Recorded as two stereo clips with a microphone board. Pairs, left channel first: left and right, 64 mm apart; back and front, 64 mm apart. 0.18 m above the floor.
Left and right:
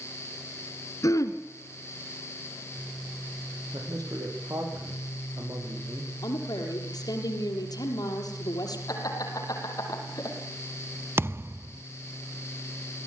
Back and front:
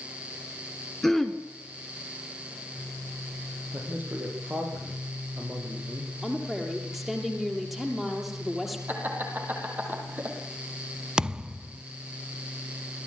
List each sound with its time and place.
1.0 s throat clearing: 95° left, 2 m
3.7 s a man speaking: 65° right, 7.5 m
6.2 s a woman speaking: 85° left, 6 m
8.9 s laughter: 60° left, 6.5 m
11.2 s a thud: 75° right, 0.7 m